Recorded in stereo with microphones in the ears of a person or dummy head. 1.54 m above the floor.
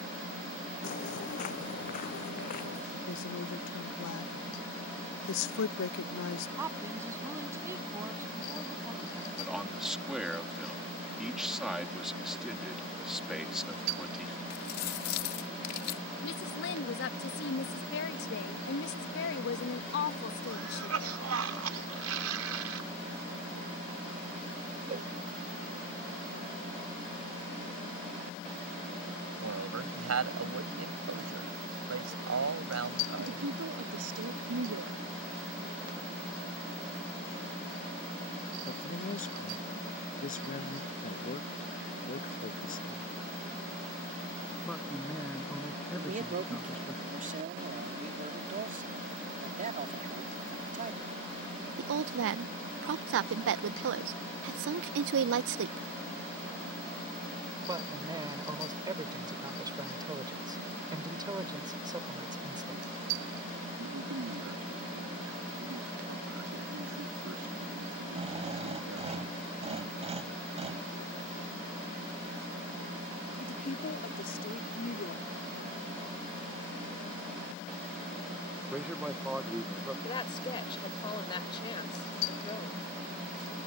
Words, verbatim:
As the waiter turned black, his foot recognized Hopkins as willing to eat for before the public. But on the square of them, each side was extended a space of twenty feet. Missus Lynde was up to see Missus Perry today, and Missus Perry was in an awful state of shape. Moreover, he had a wooden enclosure placed all around the home. The people of the state of New York. But for the most part, this remnant had worked, worked focusing. Bucky Man owned everything. We had broken Capital Cell and we had broken Dawson, but that often helped from the tiger. The old man, propped up in bed with pillows, had sunk into a light sleep. But in man, almost everything's accomplished by intelligence, and intelligence supplements instinct. Greater by far do we prefer. That sketch had followed that chance. Go.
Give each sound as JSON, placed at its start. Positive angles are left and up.
{"t": 0.8, "sound": "footsteps", "side_deg": 45}
{"t": 2.9, "sound": "a woman speaking", "side_deg": 70}
{"t": 6.6, "sound": "a woman speaking", "side_deg": -15}
{"t": 9.4, "sound": "a man speaking", "side_deg": 0}
{"t": 14.5, "sound": "keys jangling", "side_deg": 60}
{"t": 16.2, "sound": "a woman speaking", "side_deg": 65}
{"t": 20.5, "sound": "a cough", "side_deg": -90}
{"t": 24.9, "sound": "a cowbell", "side_deg": -45}
{"t": 29.4, "sound": "a man speaking", "side_deg": -85}
{"t": 33.2, "sound": "a woman speaking", "side_deg": -85}
{"t": 38.6, "sound": "a man speaking", "side_deg": 45}
{"t": 44.6, "sound": "a man speaking", "side_deg": 5}
{"t": 46.0, "sound": "a man speaking", "side_deg": -40}
{"t": 51.8, "sound": "a woman speaking", "side_deg": -65}
{"t": 57.7, "sound": "a man speaking", "side_deg": -20}
{"t": 63.8, "sound": "a man speaking", "side_deg": -85}
{"t": 68.2, "sound": "a drill", "side_deg": -30}
{"t": 73.4, "sound": "a woman speaking", "side_deg": 50}
{"t": 78.7, "sound": "a man speaking", "side_deg": -5}
{"t": 80.0, "sound": "a woman speaking", "side_deg": 30}